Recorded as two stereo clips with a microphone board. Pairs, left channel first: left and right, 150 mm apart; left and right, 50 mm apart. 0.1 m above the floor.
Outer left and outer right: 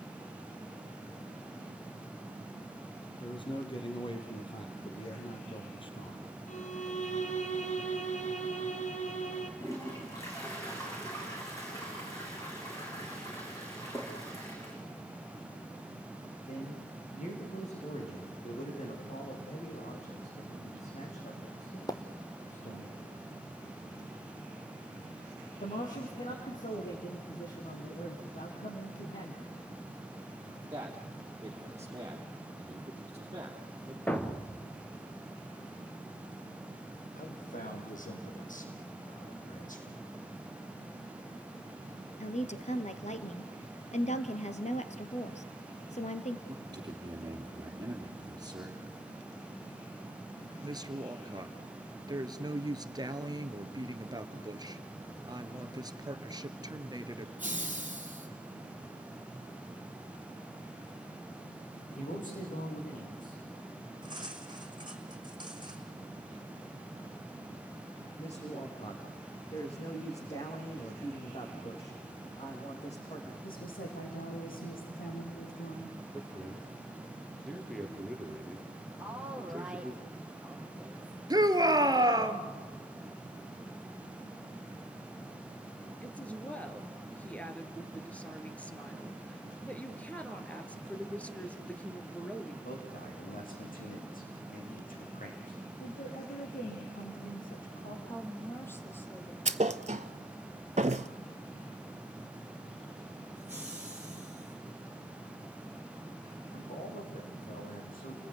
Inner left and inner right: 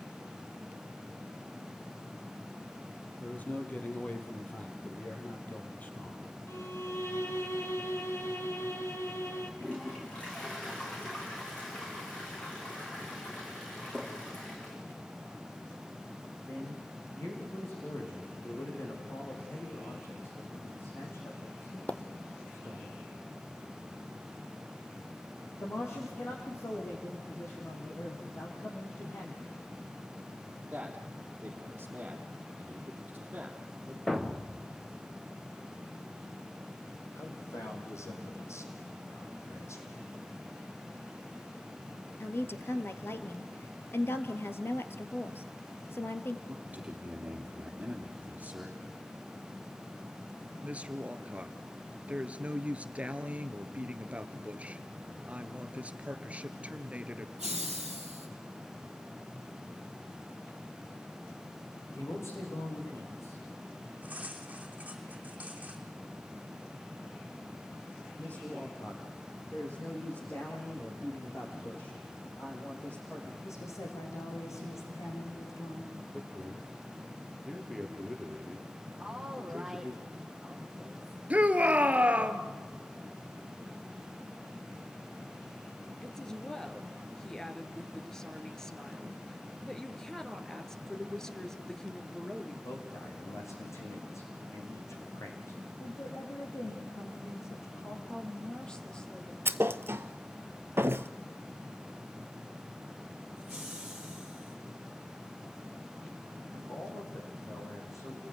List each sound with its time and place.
3.2 s a man speaking: 35° left (ahead or behind), 3 m
6.5 s a violin: 55° left (ahead or behind), 3 m
9.6 s a toilet flushing: 20° left (ahead or behind), 7.5 m
16.4 s a man speaking: 50° left (ahead or behind), 6 m
21.9 s a splash: 25° left (ahead or behind), 1.4 m
25.6 s a man speaking: 60° left (ahead or behind), 4.5 m
30.7 s a man speaking: 25° right (ahead or behind), 3.5 m
34.1 s a thud: 10° left (ahead or behind), 2 m
37.1 s a man speaking: 60° left (ahead or behind), 4.5 m
42.2 s a woman speaking: 50° left (ahead or behind), 1.8 m
46.5 s a man speaking: 30° right (ahead or behind), 3 m
50.6 s a woman speaking: 25° right (ahead or behind), 1.6 m
57.4 s laughter: 10° right (ahead or behind), 3 m
61.9 s a man speaking: 60° left (ahead or behind), 7.5 m
64.0 s cutlery clinking: 30° right (ahead or behind), 3 m
68.2 s a woman speaking: 45° left (ahead or behind), 4.5 m
73.4 s a woman speaking: 75° left (ahead or behind), 6 m
76.1 s a man speaking: centre (ahead or behind), 2.5 m
79.0 s a woman speaking: 10° right (ahead or behind), 3 m
81.3 s a shout: 25° right (ahead or behind), 1.7 m
86.0 s a woman speaking: 10° left (ahead or behind), 1.8 m
92.6 s a man speaking: 70° left (ahead or behind), 7 m
95.8 s a woman speaking: 70° left (ahead or behind), 5 m
98.1 s a woman speaking: 15° left (ahead or behind), 3 m
99.5 s a thud: 50° right (ahead or behind), 0.8 m
103.4 s laughter: 15° right (ahead or behind), 3.5 m
106.5 s a man speaking: 75° left (ahead or behind), 7.5 m